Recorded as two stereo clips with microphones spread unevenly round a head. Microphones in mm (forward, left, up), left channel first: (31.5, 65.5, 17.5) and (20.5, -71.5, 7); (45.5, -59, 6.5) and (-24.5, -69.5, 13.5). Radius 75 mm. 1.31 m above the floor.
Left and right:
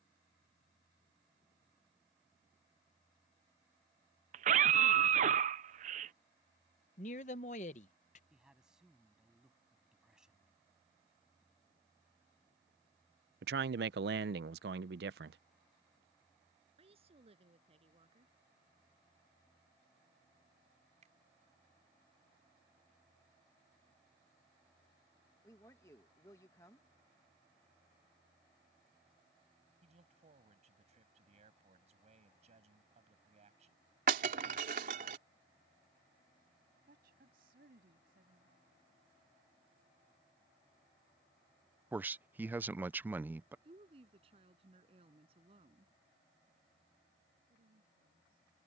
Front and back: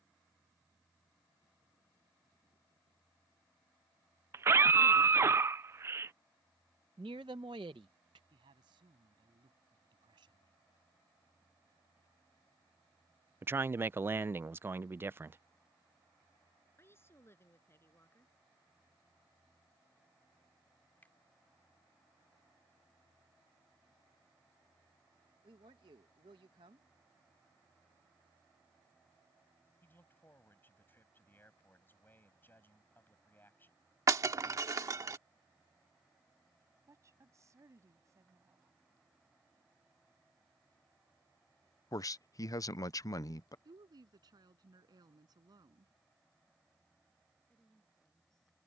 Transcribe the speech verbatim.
Near the moiety. We had assumed they looked at the depression. But trying to make a landing was going to be different. Are you still living with Peggy Walker? We want you. Will you come? He looked forward to the trip to the airport as a way of judging public reaction. Such absurdity, Kevin. Of course, he hasn't much money, but... You will leave the child to their ailments alone.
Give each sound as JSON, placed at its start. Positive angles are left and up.
{"t": 4.3, "sound": "a scream", "azimuth_deg": -120}
{"t": 7.0, "sound": "a man speaking", "azimuth_deg": 135}
{"t": 8.3, "sound": "a man speaking", "azimuth_deg": 180}
{"t": 13.4, "sound": "a man speaking", "azimuth_deg": -110}
{"t": 16.8, "sound": "a woman speaking", "azimuth_deg": -45}
{"t": 21.0, "sound": "a finger snap", "azimuth_deg": -55}
{"t": 25.4, "sound": "a man speaking", "azimuth_deg": 160}
{"t": 29.8, "sound": "a man speaking", "azimuth_deg": -50}
{"t": 34.1, "sound": "breaking glass", "azimuth_deg": -135}
{"t": 36.9, "sound": "a woman speaking", "azimuth_deg": -130}
{"t": 41.9, "sound": "a man speaking", "azimuth_deg": -20}
{"t": 43.6, "sound": "a woman speaking", "azimuth_deg": -150}
{"t": 47.5, "sound": "a woman speaking", "azimuth_deg": -75}